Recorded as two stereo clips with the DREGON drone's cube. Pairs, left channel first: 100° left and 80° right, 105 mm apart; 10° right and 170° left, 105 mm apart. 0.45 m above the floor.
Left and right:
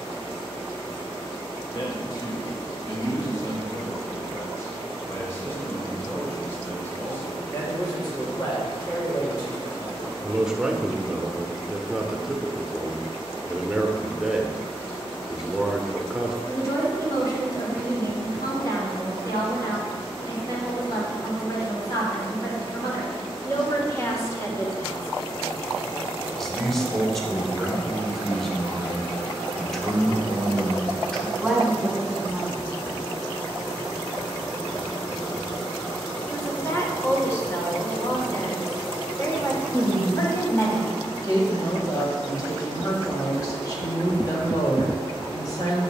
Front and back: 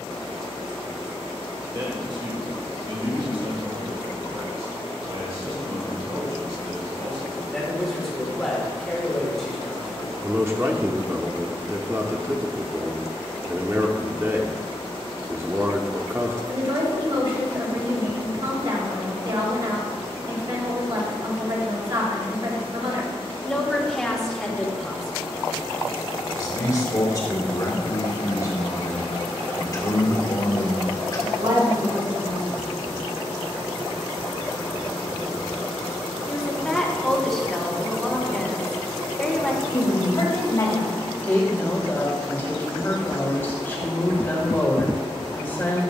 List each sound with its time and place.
1.7 s a man speaking: 125° left, 1.3 m; by 7.4 s 170° left, 4 m
7.5 s a man speaking: 75° left, 1.7 m
10.2 s a man speaking: 155° right, 0.8 m
16.5 s a woman speaking: 150° left, 3 m
23.4 s a woman speaking: 75° left, 1.5 m
26.3 s a man speaking: 20° left, 1.6 m
31.4 s a woman speaking: 175° right, 3.5 m
36.3 s a woman speaking: 75° left, 1.4 m
39.7 s a woman speaking: 40° left, 2.5 m
41.2 s a woman speaking: 60° left, 2.0 m